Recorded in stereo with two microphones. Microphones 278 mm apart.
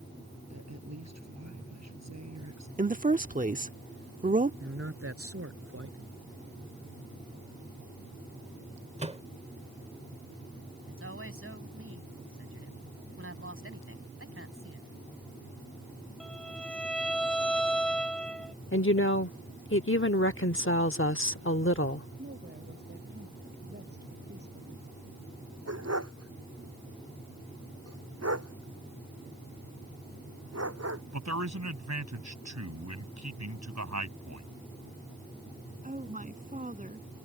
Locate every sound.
0.5 s a woman speaking: 70° right (ahead or behind)
2.8 s a woman speaking: 30° right (ahead or behind)
4.6 s a man speaking: 55° right (ahead or behind)
9.0 s a microwave: 25° right (ahead or behind)
10.9 s a woman speaking: 50° right (ahead or behind)
16.2 s a violin: 5° left (ahead or behind)
18.7 s a woman speaking: 45° left (ahead or behind)
22.2 s a woman speaking: 40° right (ahead or behind)
25.7 s a dog barking: 60° right (ahead or behind)
31.1 s a man speaking: 75° right (ahead or behind)
35.8 s a woman speaking: 30° right (ahead or behind)